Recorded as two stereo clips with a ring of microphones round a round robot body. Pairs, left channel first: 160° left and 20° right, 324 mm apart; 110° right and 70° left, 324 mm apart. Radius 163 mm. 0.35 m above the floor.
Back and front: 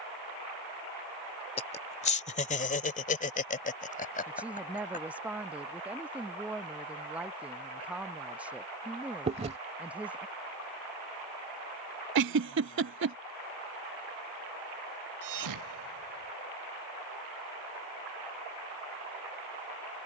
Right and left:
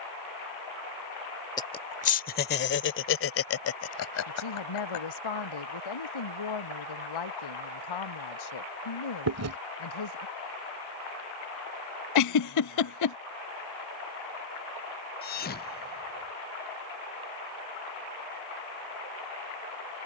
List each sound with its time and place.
1.6 s laughter: 170° right; by 5.0 s 140° right
4.3 s a woman speaking: 110° right
9.3 s chewing: 45° left
12.2 s a giggle: 75° right
15.2 s a thud: 50° right